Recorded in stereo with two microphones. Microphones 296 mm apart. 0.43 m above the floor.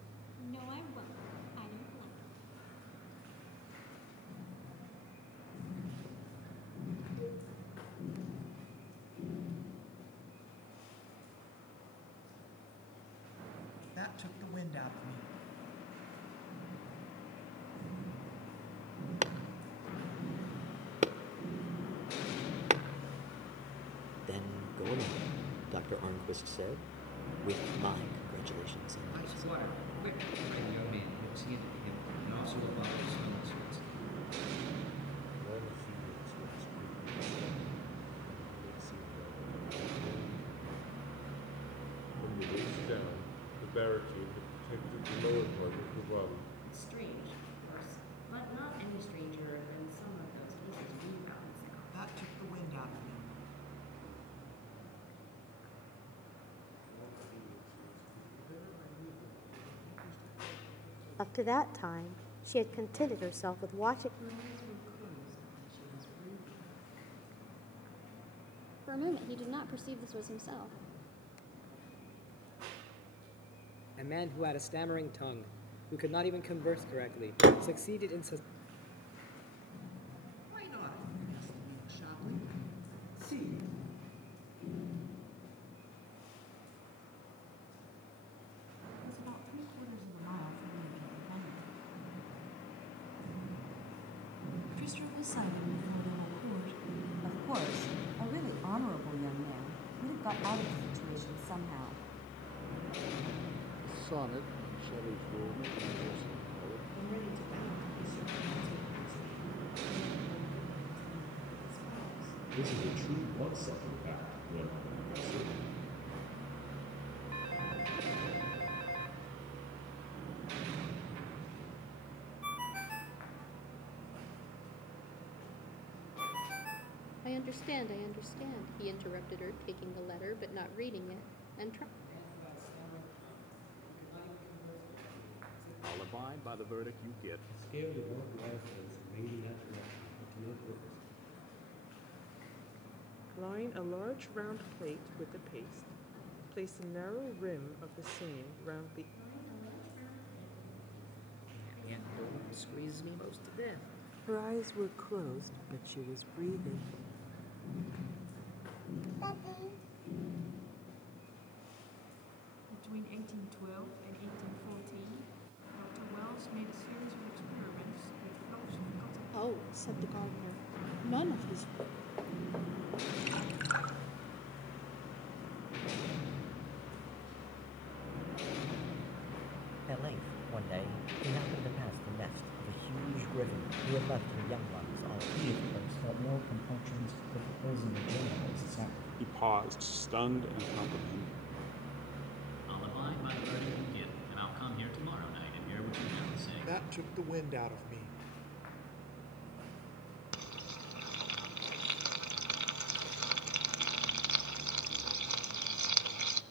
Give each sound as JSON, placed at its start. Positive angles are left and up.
{"t": 0.4, "sound": "a woman speaking", "side_deg": 20, "distance_m": 4.0}
{"t": 7.2, "sound": "a cowbell", "side_deg": 65, "distance_m": 4.0}
{"t": 13.9, "sound": "a man speaking", "side_deg": 40, "distance_m": 3.0}
{"t": 19.2, "sound": "a clap", "side_deg": -25, "distance_m": 1.0}
{"t": 24.3, "sound": "a man speaking", "side_deg": -25, "distance_m": 1.0}
{"t": 29.1, "sound": "a man speaking", "side_deg": -70, "distance_m": 7.0}
{"t": 35.4, "sound": "a man speaking", "side_deg": -25, "distance_m": 2.0}
{"t": 42.2, "sound": "a man speaking", "side_deg": 50, "distance_m": 2.0}
{"t": 46.6, "sound": "a woman speaking", "side_deg": 75, "distance_m": 6.5}
{"t": 51.9, "sound": "a man speaking", "side_deg": 70, "distance_m": 5.5}
{"t": 56.9, "sound": "a man speaking", "side_deg": 80, "distance_m": 10.0}
{"t": 58.4, "sound": "a man speaking", "side_deg": 35, "distance_m": 5.0}
{"t": 61.2, "sound": "a woman speaking", "side_deg": 10, "distance_m": 0.9}
{"t": 64.2, "sound": "a woman speaking", "side_deg": -15, "distance_m": 7.0}
{"t": 68.9, "sound": "a woman speaking", "side_deg": -15, "distance_m": 1.1}
{"t": 74.0, "sound": "a man speaking", "side_deg": 35, "distance_m": 0.8}
{"t": 77.4, "sound": "a door slam", "side_deg": -40, "distance_m": 1.0}
{"t": 80.5, "sound": "a woman speaking", "side_deg": -35, "distance_m": 4.5}
{"t": 83.2, "sound": "a man speaking", "side_deg": -60, "distance_m": 10.0}
{"t": 88.9, "sound": "a woman speaking", "side_deg": -70, "distance_m": 3.0}
{"t": 94.8, "sound": "a woman speaking", "side_deg": -65, "distance_m": 3.5}
{"t": 97.2, "sound": "a woman speaking", "side_deg": -10, "distance_m": 3.0}
{"t": 103.8, "sound": "a man speaking", "side_deg": -15, "distance_m": 0.8}
{"t": 106.9, "sound": "a woman speaking", "side_deg": 25, "distance_m": 9.5}
{"t": 112.5, "sound": "a man speaking", "side_deg": -25, "distance_m": 7.0}
{"t": 117.3, "sound": "a phone ringing", "side_deg": -75, "distance_m": 2.5}
{"t": 122.4, "sound": "a ringtone", "side_deg": -5, "distance_m": 0.8}
{"t": 127.2, "sound": "a woman speaking", "side_deg": 30, "distance_m": 1.4}
{"t": 131.9, "sound": "a man speaking", "side_deg": 85, "distance_m": 8.0}
{"t": 135.8, "sound": "a man speaking", "side_deg": -10, "distance_m": 0.9}
{"t": 137.5, "sound": "a man speaking", "side_deg": 25, "distance_m": 9.5}
{"t": 143.4, "sound": "a woman speaking", "side_deg": 0, "distance_m": 1.1}
{"t": 149.1, "sound": "a woman speaking", "side_deg": 75, "distance_m": 9.0}
{"t": 151.5, "sound": "a man speaking", "side_deg": 40, "distance_m": 1.6}
{"t": 154.3, "sound": "a woman speaking", "side_deg": -10, "distance_m": 0.8}
{"t": 159.2, "sound": "a child speaking", "side_deg": 10, "distance_m": 0.9}
{"t": 162.7, "sound": "a woman speaking", "side_deg": -75, "distance_m": 3.5}
{"t": 169.3, "sound": "a woman speaking", "side_deg": 20, "distance_m": 1.3}
{"t": 171.8, "sound": "footsteps", "side_deg": 5, "distance_m": 2.5}
{"t": 173.2, "sound": "dripping", "side_deg": -55, "distance_m": 1.9}
{"t": 179.9, "sound": "a man speaking", "side_deg": -5, "distance_m": 1.7}
{"t": 185.3, "sound": "a man speaking", "side_deg": 25, "distance_m": 2.5}
{"t": 189.2, "sound": "a man speaking", "side_deg": -20, "distance_m": 0.7}
{"t": 192.7, "sound": "a man speaking", "side_deg": 50, "distance_m": 5.0}
{"t": 196.7, "sound": "a man speaking", "side_deg": -30, "distance_m": 1.3}
{"t": 200.3, "sound": "frying", "side_deg": -75, "distance_m": 0.8}